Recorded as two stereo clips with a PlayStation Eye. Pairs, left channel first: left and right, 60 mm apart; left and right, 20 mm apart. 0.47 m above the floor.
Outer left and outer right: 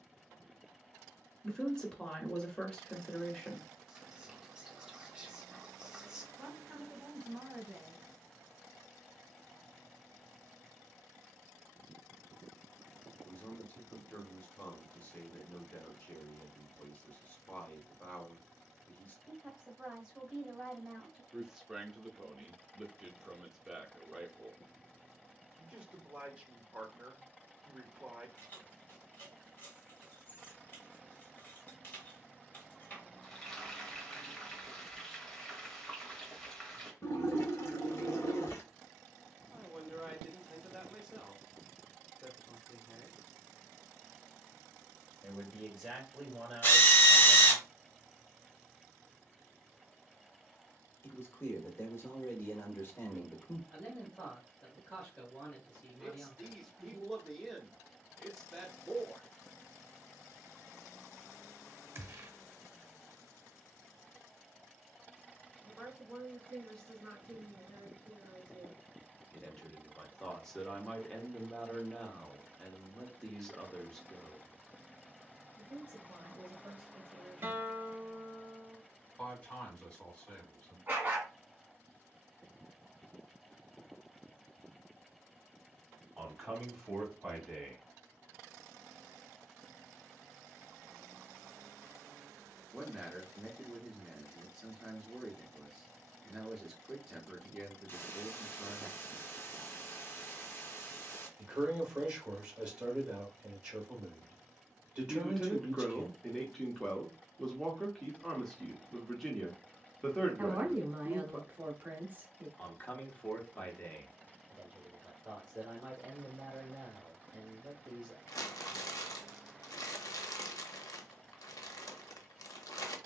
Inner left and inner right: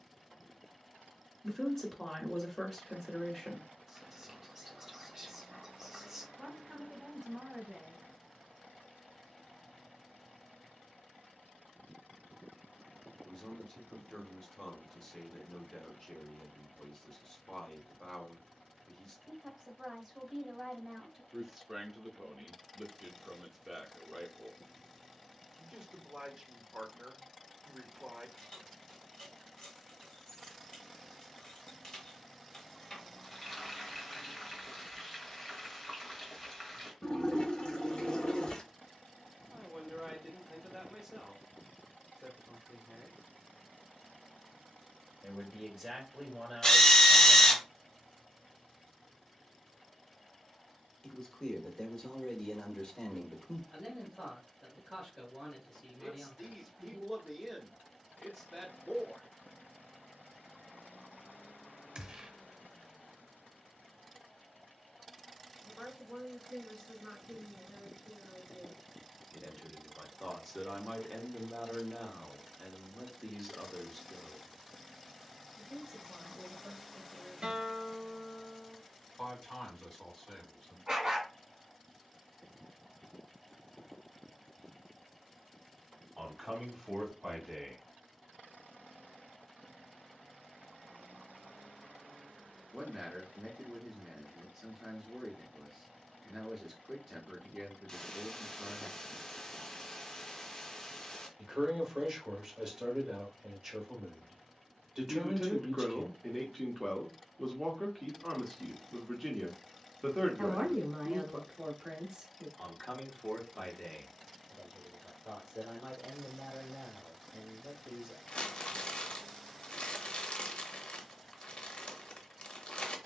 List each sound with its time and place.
1.4 s a woman speaking: 10° left (ahead or behind), 0.8 m
3.9 s whispering: 15° right (ahead or behind), 0.8 m
6.4 s a woman speaking: 35° right (ahead or behind), 1.3 m
13.3 s a man speaking: 30° left (ahead or behind), 1.1 m
19.3 s a woman speaking: 15° right (ahead or behind), 1.9 m
21.3 s a man speaking: 10° right (ahead or behind), 0.7 m
25.6 s a man speaking: 25° right (ahead or behind), 1.0 m
28.4 s keys jangling: 30° left (ahead or behind), 1.7 m
33.2 s frying: 10° left (ahead or behind), 1.3 m
37.0 s a splash: 55° left (ahead or behind), 0.7 m
39.5 s a man speaking: 15° right (ahead or behind), 0.9 m
45.2 s a man speaking: 5° right (ahead or behind), 1.8 m
46.6 s a drill: 35° left (ahead or behind), 0.8 m
51.0 s a man speaking: 45° left (ahead or behind), 1.0 m
53.7 s a man speaking: 25° left (ahead or behind), 1.6 m
56.0 s a man speaking: centre (ahead or behind), 0.7 m
62.0 s a gunshot: 45° right (ahead or behind), 0.6 m
65.6 s a woman speaking: 15° left (ahead or behind), 2.5 m
69.3 s a man speaking: 5° left (ahead or behind), 0.9 m
75.6 s a woman speaking: 20° right (ahead or behind), 1.5 m
77.4 s a guitar: 40° right (ahead or behind), 0.8 m
79.2 s a man speaking: 15° left (ahead or behind), 2.5 m
80.9 s a dog barking: 35° right (ahead or behind), 1.3 m
86.2 s a man speaking: centre (ahead or behind), 1.9 m
92.7 s a man speaking: 5° right (ahead or behind), 0.8 m
97.9 s a hiss: 40° left (ahead or behind), 0.7 m
101.4 s a man speaking: 20° right (ahead or behind), 1.4 m
105.1 s a man speaking: 5° left (ahead or behind), 0.8 m
110.4 s a woman speaking: 30° right (ahead or behind), 0.8 m
112.6 s a man speaking: 25° left (ahead or behind), 0.7 m
114.5 s a man speaking: 15° right (ahead or behind), 0.8 m
118.3 s crumpling: 80° left, 0.6 m